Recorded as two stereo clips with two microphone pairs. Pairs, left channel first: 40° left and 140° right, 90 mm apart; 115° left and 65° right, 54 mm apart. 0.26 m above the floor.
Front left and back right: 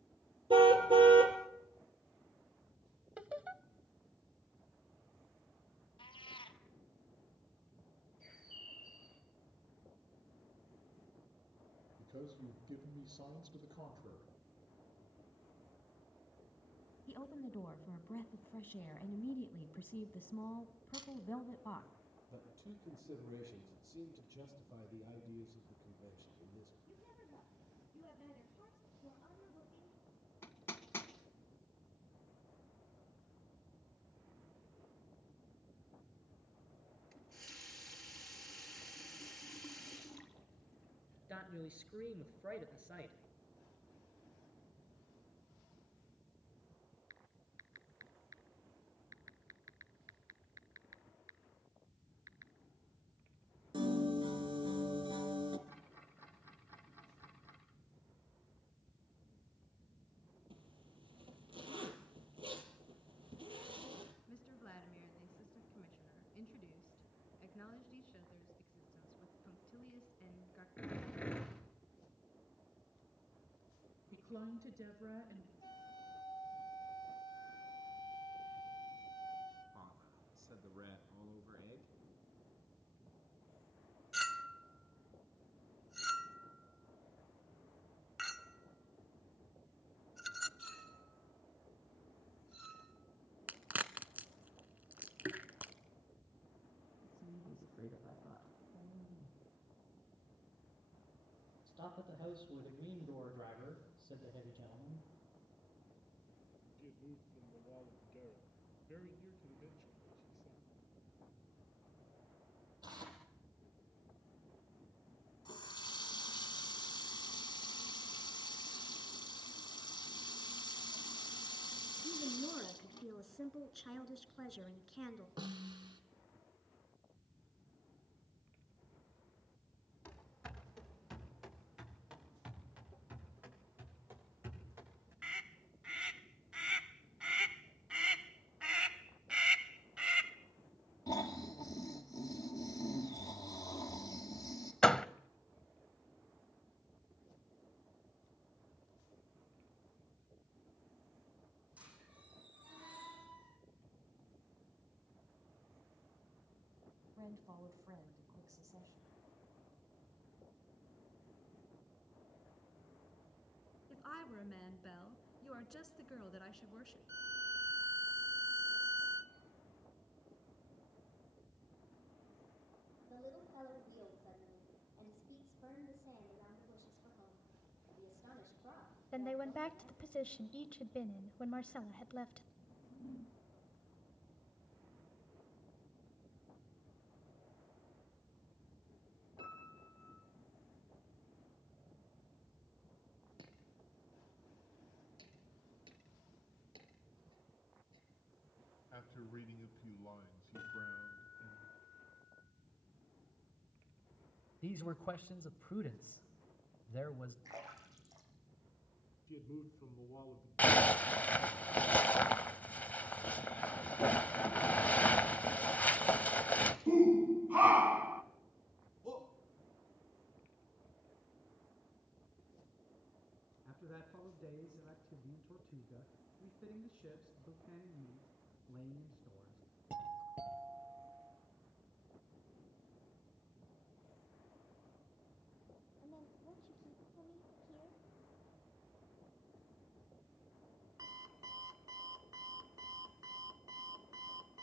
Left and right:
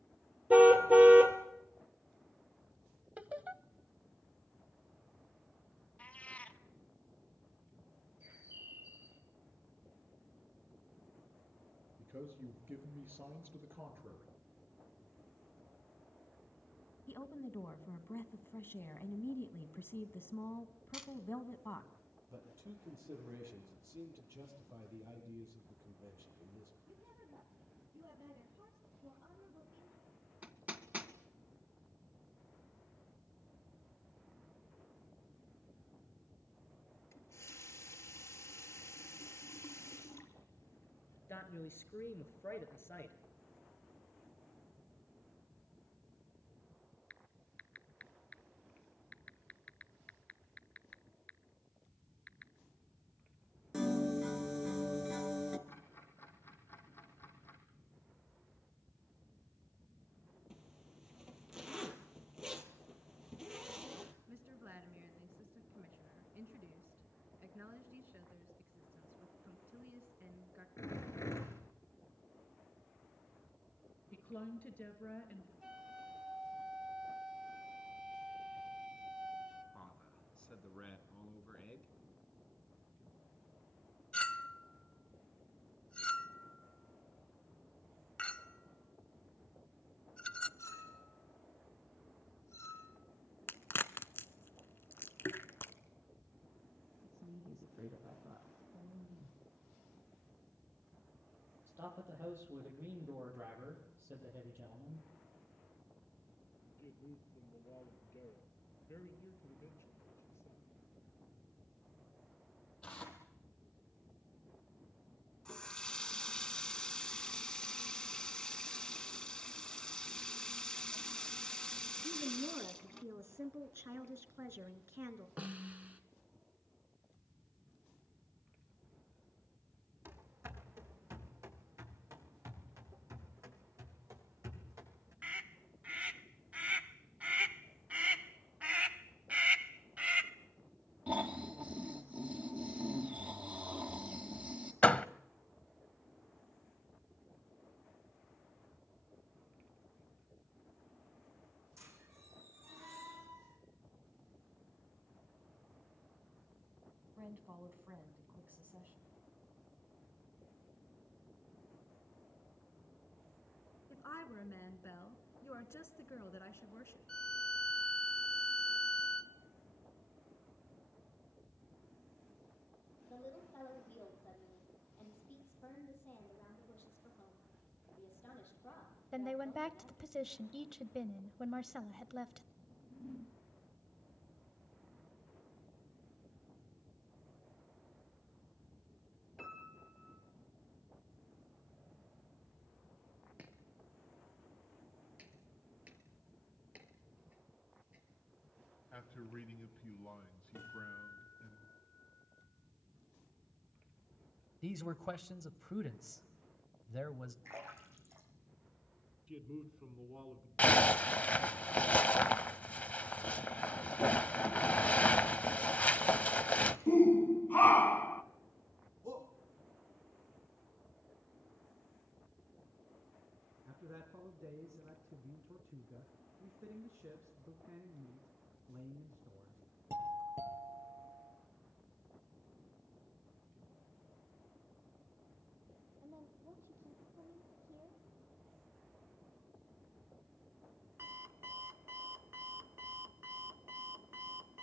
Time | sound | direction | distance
0.5 | a car horn | 130° right | 3 m
3.2 | laughter | 75° right | 1.1 m
6.0 | a cat meowing | 55° left | 1.6 m
8.2 | a bird | 35° right | 4.5 m
12.0 | a man speaking | 105° right | 5.5 m
17.1 | a woman speaking | 100° left | 2 m
20.9 | a camera shutter | 140° right | 2.0 m
22.3 | a man speaking | 85° right | 8.5 m
26.9 | a woman speaking | 60° right | 5.5 m
30.4 | hammering | 15° right | 2.0 m
37.1 | a running tap | 125° left | 3.5 m
41.3 | a man speaking | 150° left | 4 m
47.1 | typing on a keyboard | 175° left | 0.9 m
53.7 | a piano | 145° right | 2.5 m
55.7 | ticking | 155° left | 5.5 m
60.5 | a zipper | 145° right | 2.5 m
64.3 | a woman speaking | 30° right | 3 m
70.8 | a rattle | 115° left | 5.5 m
74.1 | a woman speaking | 170° left | 5 m
75.6 | a flute | 5° left | 2.5 m
79.7 | a man speaking | straight behind | 2.5 m
84.1 | a clink | 130° left | 0.8 m
90.6 | a clink | 130° left | 5.5 m
93.5 | a crack | 150° left | 0.9 m
97.0 | a woman speaking | 75° right | 4 m
101.7 | a man speaking | 105° right | 8.5 m
106.8 | a man speaking | 135° left | 4 m
112.8 | tearing paper | 175° right | 5.5 m
115.5 | a running tap | 40° left | 1.4 m
122.0 | a woman speaking | 45° right | 2.5 m
125.4 | a snare drum | 125° right | 2 m
130.1 | running footsteps | 30° right | 4.5 m
135.2 | a scream | 70° right | 1.3 m
141.1 | snoring | 10° right | 2.5 m
144.8 | a door slam | 110° left | 0.7 m
151.8 | a squeak | 65° right | 4 m
157.2 | a woman speaking | 100° right | 2.5 m
163.9 | a woman speaking | 125° left | 2.5 m
167.1 | a violin | straight behind | 0.9 m
173.1 | a woman speaking | 170° left | 9.5 m
179.1 | a woman speaking | 5° left | 0.9 m
182.6 | a whoosh | 40° left | 1.8 m
189.4 | a piano | 155° right | 5 m
193.4 | chopping | 125° right | 4 m
198.9 | a man speaking | 70° left | 1.5 m
200.6 | a guitar | 160° left | 9 m
204.6 | a man speaking | 25° left | 0.9 m
207.4 | a splash | 95° right | 6 m
209.3 | a man speaking | straight ahead | 2.5 m
210.6 | a zipper | 95° left | 0.9 m
216.9 | a shout | 155° left | 1.8 m
219.0 | a shout | 60° right | 7 m
223.7 | a man speaking | 60° right | 2.5 m
229.9 | a doorbell | 65° right | 7.5 m
236.0 | a woman speaking | 40° right | 7.5 m
241.0 | an alarm clock | 90° right | 1.5 m